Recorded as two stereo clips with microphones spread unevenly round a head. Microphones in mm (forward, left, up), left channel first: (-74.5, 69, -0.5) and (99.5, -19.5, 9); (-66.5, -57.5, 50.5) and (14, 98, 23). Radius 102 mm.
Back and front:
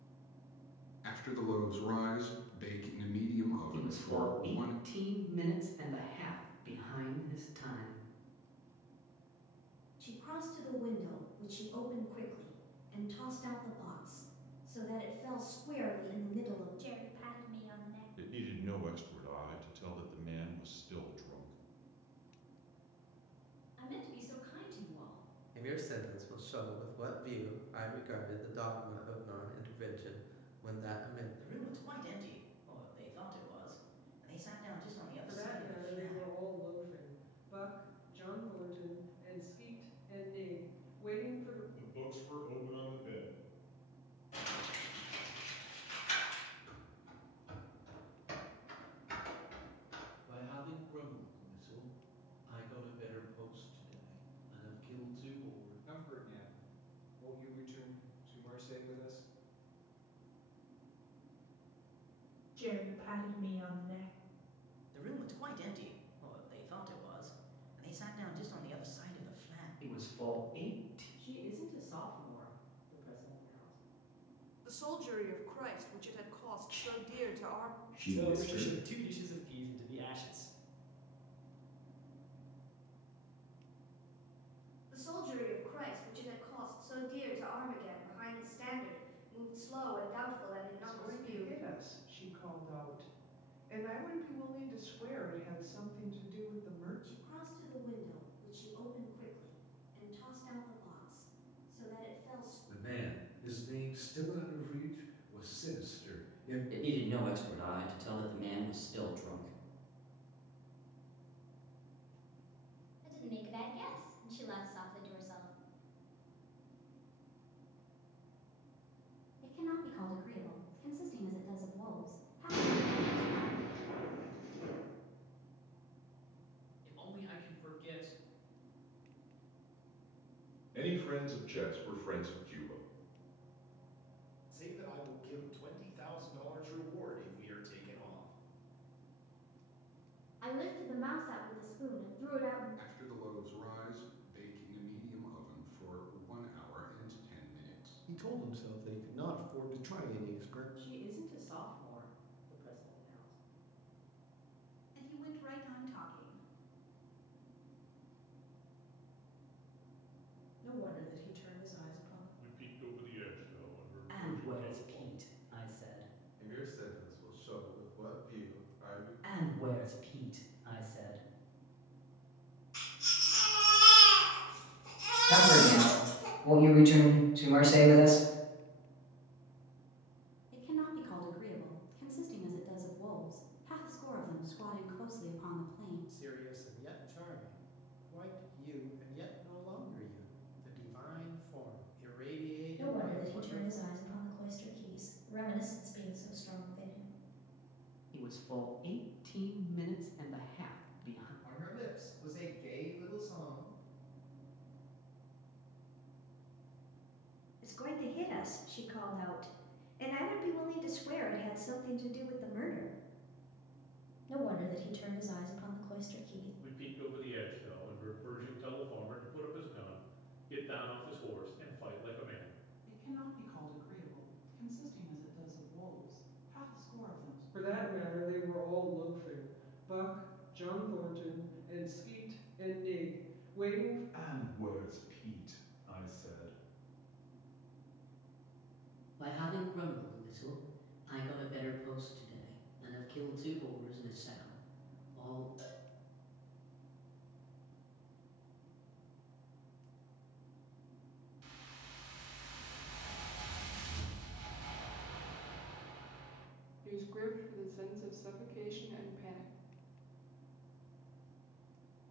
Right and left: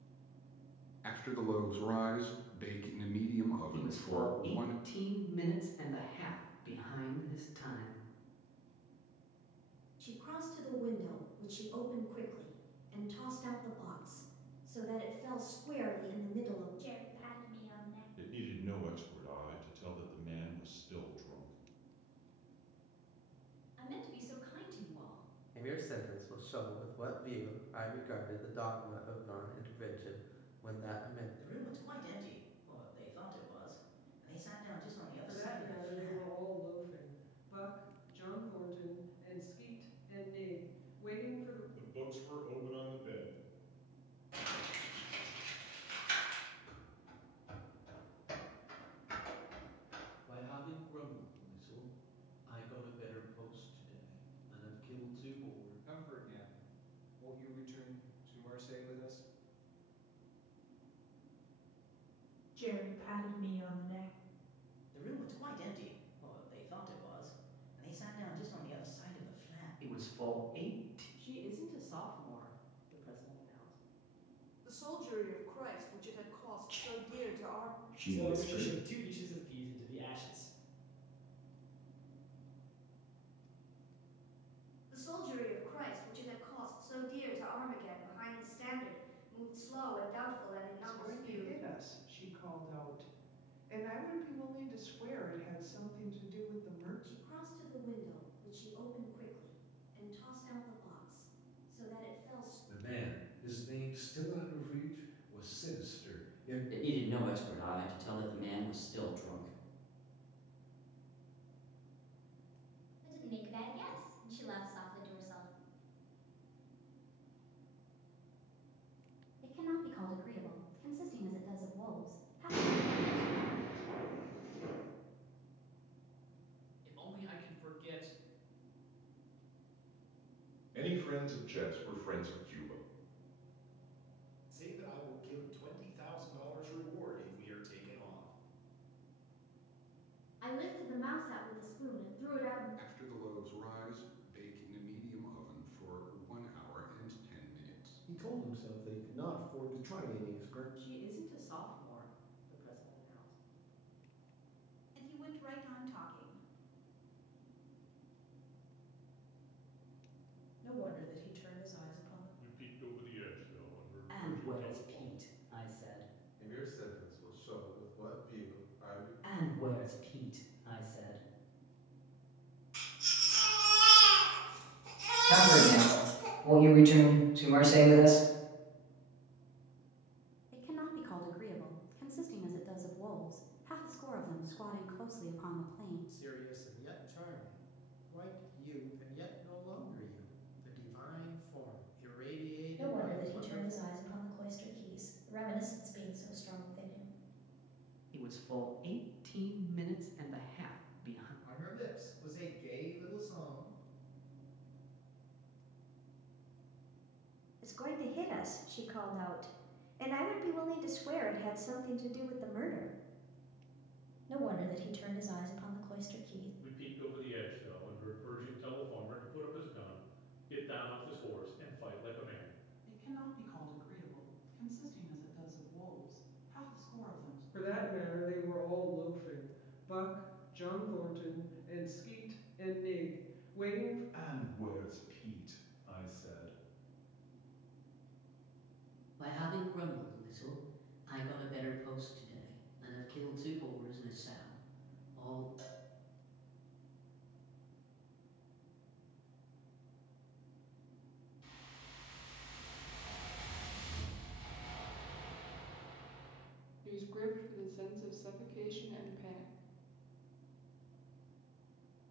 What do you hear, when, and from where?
1.0 s a man speaking: 155° left, 0.5 m
3.7 s a man speaking: 85° right, 1.0 m
10.0 s a woman speaking: 110° left, 2.0 m
16.8 s a woman speaking: 55° right, 0.9 m
18.2 s a man speaking: 10° left, 0.6 m
23.8 s a woman speaking: 100° left, 2.0 m
25.6 s a man speaking: 30° right, 0.5 m
31.4 s a man speaking: 85° right, 1.1 m
35.3 s a woman speaking: 125° right, 0.9 m
41.7 s a man speaking: 115° left, 1.4 m
44.3 s crumpling: 100° left, 1.2 m
46.7 s running footsteps: 80° right, 1.8 m; by 50.1 s 135° left, 1.2 m
50.3 s a man speaking: 60° right, 0.7 m
55.9 s a man speaking: 95° left, 1.3 m
62.6 s a woman speaking: 105° right, 1.2 m
64.9 s a man speaking: 60° right, 0.5 m
69.8 s a man speaking: 90° left, 1.7 m
71.2 s a woman speaking: 80° left, 1.7 m
74.7 s a woman speaking: 10° right, 0.5 m
76.7 s a man speaking: 115° left, 0.9 m
78.1 s a man speaking: 60° right, 0.7 m
84.9 s a woman speaking: 110° right, 1.3 m
90.8 s a woman speaking: 55° left, 1.2 m
97.0 s a woman speaking: 145° right, 1.7 m
102.7 s a man speaking: 140° right, 1.2 m
106.7 s a man speaking: 80° right, 0.8 m
113.0 s a woman speaking: 65° left, 1.3 m
119.4 s a woman speaking: 105° left, 1.0 m
122.5 s an explosion: 155° right, 0.7 m
126.8 s a man speaking: 105° left, 1.1 m
130.7 s a man speaking: 55° left, 1.6 m
134.5 s a man speaking: 75° left, 1.4 m
140.4 s a woman speaking: 125° right, 0.6 m
142.8 s a man speaking: 45° left, 0.8 m
148.1 s a man speaking: 15° right, 0.5 m
150.8 s a woman speaking: 100° right, 0.7 m
154.9 s a woman speaking: 115° left, 1.0 m
160.6 s a woman speaking: 160° right, 0.9 m
162.4 s a man speaking: 75° right, 0.7 m
164.1 s a man speaking: 15° left, 0.6 m
166.4 s a man speaking: 75° right, 0.8 m
169.2 s a man speaking: 65° right, 1.0 m
172.7 s a baby crying: 80° left, 1.7 m
175.3 s a man speaking: 110° left, 1.6 m
180.5 s a woman speaking: 160° left, 0.6 m
186.1 s a man speaking: 115° right, 0.6 m
192.8 s a woman speaking: 100° left, 1.9 m
198.1 s a man speaking: 85° left, 0.7 m
201.4 s a man speaking: 120° right, 1.7 m
207.6 s a woman speaking: 125° left, 0.7 m
214.3 s a woman speaking: 95° left, 0.7 m
216.6 s a man speaking: 130° right, 0.7 m
222.9 s a woman speaking: 150° right, 1.5 m
227.5 s a woman speaking: 95° right, 0.6 m
234.1 s a man speaking: 160° right, 1.2 m
239.2 s a man speaking: 95° left, 2.0 m
245.6 s a cowbell: 90° left, 2.0 m
251.4 s a whoosh: 50° right, 0.5 m
256.9 s a woman speaking: 45° left, 0.6 m